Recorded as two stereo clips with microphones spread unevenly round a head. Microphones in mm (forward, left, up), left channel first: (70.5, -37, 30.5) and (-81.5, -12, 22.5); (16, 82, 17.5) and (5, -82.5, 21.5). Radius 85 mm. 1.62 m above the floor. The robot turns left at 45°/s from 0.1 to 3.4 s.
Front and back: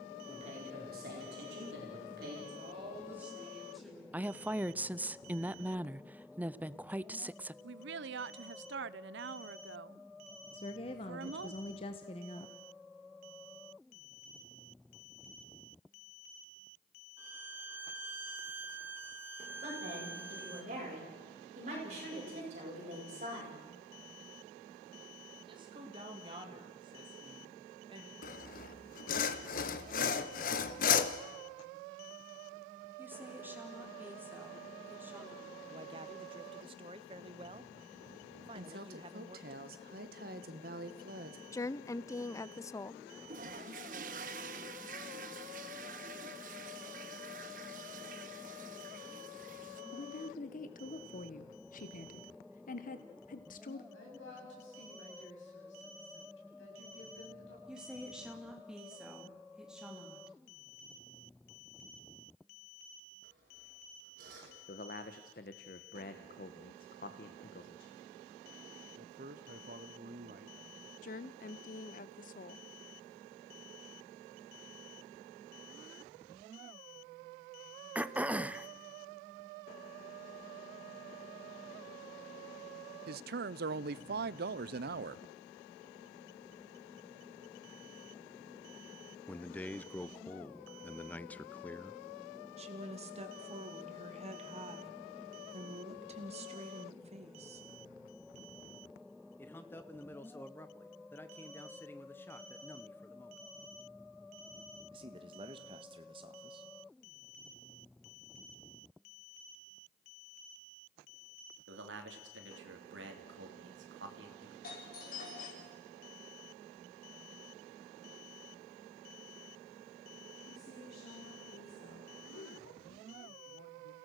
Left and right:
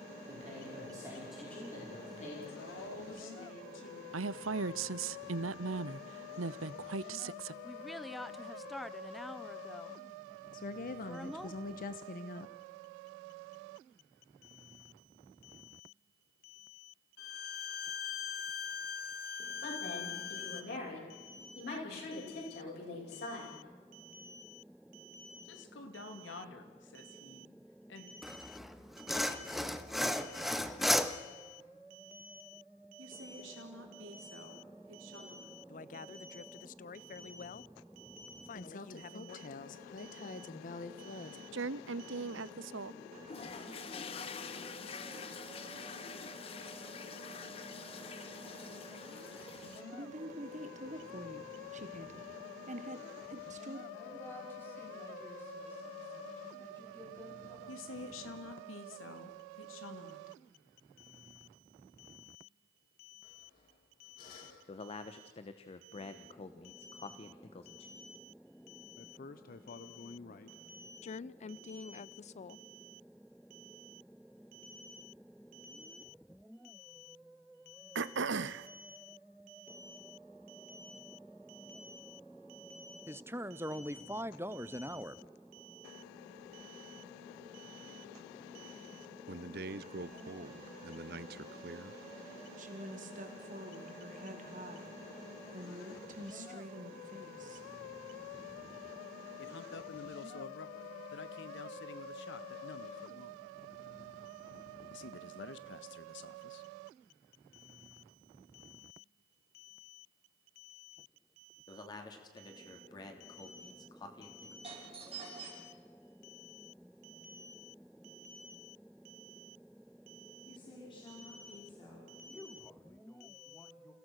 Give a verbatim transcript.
I have fired since, in that manner, and have been quite successful. We really ought to have started an hour ago. Sergei Ivanovich was only just getting up. But then, if you were married, you might be sure your tiptoe would be laid aside. Just go down yonder, says he, and... You say it shall not be so. It shall not. Do I gather the drift of the story fairly well? In Celtic folk tales, high tides and valley floods. Journey emptying of the soul. I went down to the gate to look for you, she panted, and had, had strolled. You say it shall not be so. It shall not. There was a lavish expenditure of bread and cold meats, coffee and pickles and cheese. At first, I thought of going right. Journey emptying of the soul. His terms are only five dollars an hour. When the days grow cold and the nights are clear, she went a step forward, her head high, and looked him straight in the face. It humped up in the middle so abruptly that I came down sitting with a shock that numbed me for the moment. I see that his letters passed through this office. There was a lavish expenditure of bread, cold meats, coffee, and pickles. You say it shall not be so.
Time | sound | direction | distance
0.3 | a man speaking | 135° right | 5.5 m
2.5 | a woman speaking | 120° left | 4.5 m
4.1 | a woman speaking | 110° right | 0.6 m
7.6 | a woman speaking | 175° left | 0.7 m
10.5 | a woman speaking | 50° left | 1.0 m
17.2 | a violin | 90° left | 1.1 m
19.6 | a woman speaking | 120° left | 9.5 m
25.4 | a woman speaking | 105° left | 3 m
28.2 | sawing | 5° right | 1.1 m
33.0 | a woman speaking | 110° right | 4 m
35.7 | a man speaking | 115° left | 0.6 m
38.5 | a woman speaking | 130° left | 1.5 m
41.5 | a woman speaking | 80° right | 0.6 m
43.3 | a toilet flushing | 135° left | 0.9 m
49.9 | a woman speaking | 45° right | 1.4 m
53.9 | a woman speaking | 10° left | 9.5 m
57.7 | a woman speaking | 85° left | 3 m
63.2 | sawing | 130° left | 6.5 m
64.7 | a man speaking | 30° left | 1.1 m
69.0 | a man speaking | 130° left | 0.9 m
71.0 | a woman speaking | 35° left | 0.6 m
78.0 | throat clearing | 110° right | 0.7 m
83.1 | a man speaking | 170° right | 0.6 m
89.3 | a man speaking | 85° right | 0.5 m
92.6 | a woman speaking | 140° right | 3 m
99.4 | a man speaking | 70° left | 1.1 m
104.9 | a man speaking | 110° left | 1.5 m
111.7 | a man speaking | 155° left | 3 m
114.6 | a doorbell | 35° right | 5.5 m
120.5 | a woman speaking | 25° left | 5 m
122.3 | a man speaking | 10° left | 1.6 m